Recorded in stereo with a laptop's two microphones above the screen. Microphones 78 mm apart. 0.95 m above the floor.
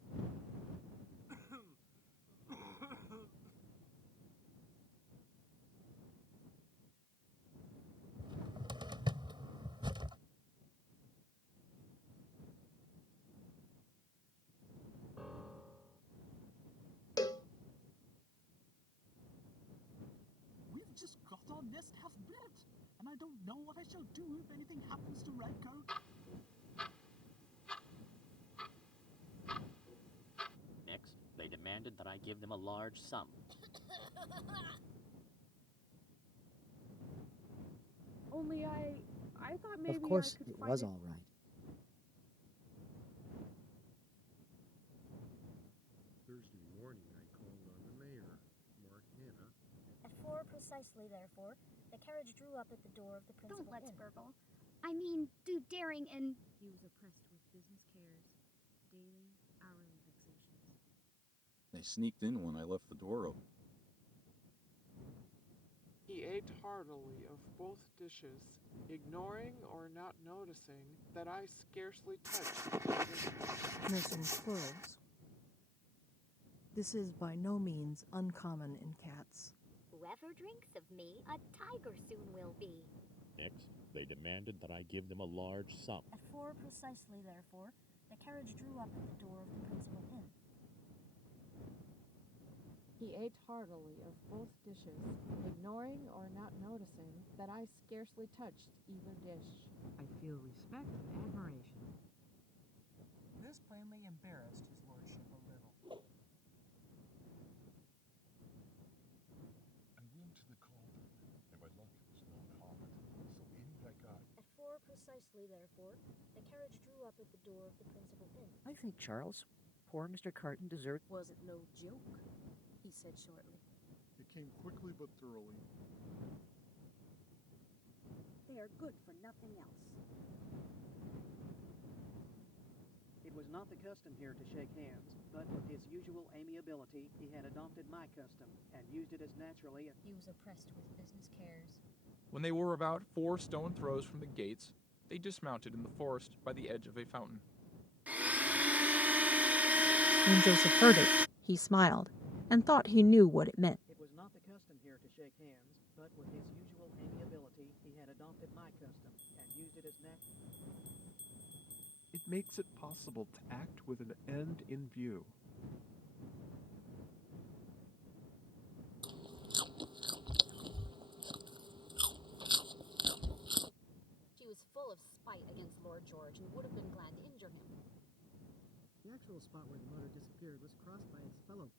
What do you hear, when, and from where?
1.3 s a cough: 35° right (ahead or behind)
8.2 s a cupboard door: 75° right (ahead or behind)
15.2 s a piano: 5° right (ahead or behind)
17.2 s a cowbell: 50° left (ahead or behind)
20.7 s a man speaking: 60° right (ahead or behind)
25.9 s ticking: 10° left (ahead or behind)
30.9 s a man speaking: 75° left (ahead or behind)
33.5 s a cough: 80° right
38.3 s a woman speaking: 40° right (ahead or behind)
39.9 s a man speaking: 50° right (ahead or behind)
46.3 s a man speaking: 20° right (ahead or behind)
50.0 s a woman speaking: 25° left (ahead or behind)
53.5 s a woman speaking: 15° right (ahead or behind)
56.6 s a woman speaking: 25° right (ahead or behind)
61.7 s a man speaking: 60° right (ahead or behind)
66.1 s a woman speaking: 15° left (ahead or behind)
72.2 s a squeak: 40° right (ahead or behind)
73.9 s a woman speaking: 35° left (ahead or behind)
79.9 s a woman speaking: 15° right (ahead or behind)
83.4 s a man speaking: 90° right
86.1 s a woman speaking: 25° right (ahead or behind)
93.0 s a woman speaking: 70° right (ahead or behind)
100.0 s a man speaking: centre (ahead or behind)
103.4 s a woman speaking: 40° right (ahead or behind)
105.8 s a whoosh: 85° right
110.0 s a man speaking: 15° right (ahead or behind)
114.4 s a woman speaking: centre (ahead or behind)
118.7 s a man speaking: 25° left (ahead or behind)
121.1 s a woman speaking: 50° left (ahead or behind)
124.2 s a man speaking: 55° left (ahead or behind)
128.5 s a woman speaking: 50° left (ahead or behind)
133.2 s a man speaking: 15° left (ahead or behind)
140.0 s a woman speaking: centre (ahead or behind)
142.3 s a man speaking: 5° left (ahead or behind)
148.1 s a blender: 20° right (ahead or behind)
150.3 s a woman speaking: 45° left (ahead or behind)
153.9 s a man speaking: 20° left (ahead or behind)
159.2 s a bell: 70° left (ahead or behind)
162.1 s a man speaking: 20° left (ahead or behind)
169.0 s chewing: 85° right
174.4 s a woman speaking: 75° left (ahead or behind)
179.0 s a man speaking: 65° right (ahead or behind)